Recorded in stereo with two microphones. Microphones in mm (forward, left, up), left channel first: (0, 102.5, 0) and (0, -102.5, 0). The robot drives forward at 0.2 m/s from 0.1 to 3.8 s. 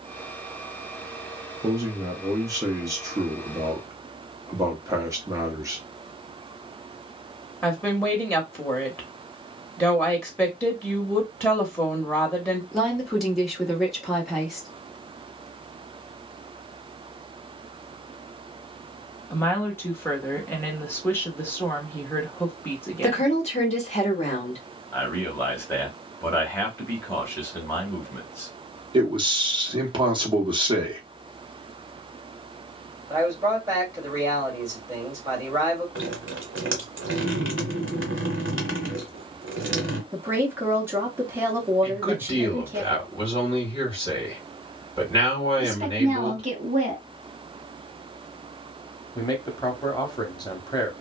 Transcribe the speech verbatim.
Supposing that all you say is true about about past matters. I've been waiting up for it. Though I expected you would telephone rather than... Line the pudding dish with a rich pie paste. A mile or two further, and in the swish of the storm, he heard hoofbeats again. The colonel turned his head around. I realize that, but I have to be cautious in my movements. It was impossible to say. But I was brought back to the realities of things by the arrival... The brave girl dropped the pail of water. A good deal of that was only hearsay, but now I am enabled... Now I'll get wet. We make the proper offerings and prayer.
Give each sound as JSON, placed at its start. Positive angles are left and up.
{"t": 1.6, "sound": "a man speaking", "side_deg": -20, "distance_m": 0.7}
{"t": 7.6, "sound": "a woman speaking", "side_deg": 10, "distance_m": 0.9}
{"t": 12.7, "sound": "a woman speaking", "side_deg": 0, "distance_m": 1.0}
{"t": 19.3, "sound": "a woman speaking", "side_deg": 10, "distance_m": 1.1}
{"t": 23.0, "sound": "a woman speaking", "side_deg": 30, "distance_m": 1.0}
{"t": 24.9, "sound": "a man speaking", "side_deg": 10, "distance_m": 1.3}
{"t": 28.9, "sound": "a man speaking", "side_deg": -25, "distance_m": 0.9}
{"t": 33.1, "sound": "a man speaking", "side_deg": -15, "distance_m": 1.8}
{"t": 36.0, "sound": "dripping", "side_deg": -80, "distance_m": 0.9}
{"t": 40.1, "sound": "a woman speaking", "side_deg": -10, "distance_m": 1.1}
{"t": 41.8, "sound": "a man speaking", "side_deg": -20, "distance_m": 1.9}
{"t": 45.6, "sound": "a woman speaking", "side_deg": -35, "distance_m": 1.4}
{"t": 49.1, "sound": "a man speaking", "side_deg": 20, "distance_m": 0.9}